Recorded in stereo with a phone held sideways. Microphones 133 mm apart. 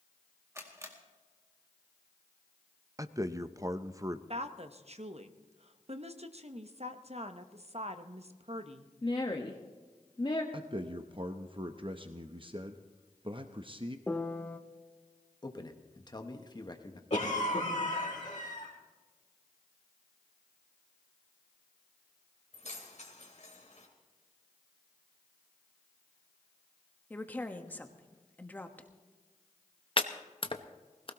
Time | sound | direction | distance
0.6 | a camera shutter | 20° right (ahead or behind) | 2 m
3.0 | a man speaking | 25° right (ahead or behind) | 0.6 m
4.3 | a woman speaking | 50° right (ahead or behind) | 0.9 m
9.0 | a woman speaking | 35° left (ahead or behind) | 1.2 m
10.5 | a man speaking | 40° right (ahead or behind) | 0.7 m
14.1 | a piano | 10° left (ahead or behind) | 0.9 m
15.4 | a man speaking | 30° left (ahead or behind) | 1.2 m
17.1 | a cough | 50° left (ahead or behind) | 2.5 m
22.5 | keys jangling | 60° left (ahead or behind) | 2.5 m
27.1 | a woman speaking | 10° left (ahead or behind) | 1.2 m
30.0 | chopping | 40° left (ahead or behind) | 0.8 m